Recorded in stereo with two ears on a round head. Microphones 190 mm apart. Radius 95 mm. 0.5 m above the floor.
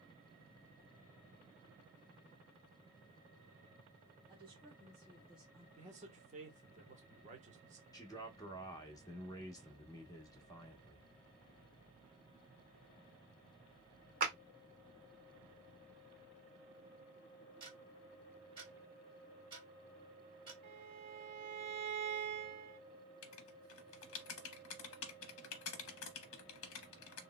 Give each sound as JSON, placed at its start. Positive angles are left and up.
{"t": 4.3, "sound": "a woman speaking", "side_deg": -25, "distance_m": 1.3}
{"t": 5.8, "sound": "a man speaking", "side_deg": -35, "distance_m": 0.9}
{"t": 7.9, "sound": "a man speaking", "side_deg": 15, "distance_m": 0.7}
{"t": 14.2, "sound": "a clap", "side_deg": -40, "distance_m": 1.2}
{"t": 17.6, "sound": "ticking", "side_deg": -20, "distance_m": 1.9}
{"t": 20.6, "sound": "a violin", "side_deg": -25, "distance_m": 1.7}
{"t": 23.2, "sound": "writing", "side_deg": 70, "distance_m": 0.7}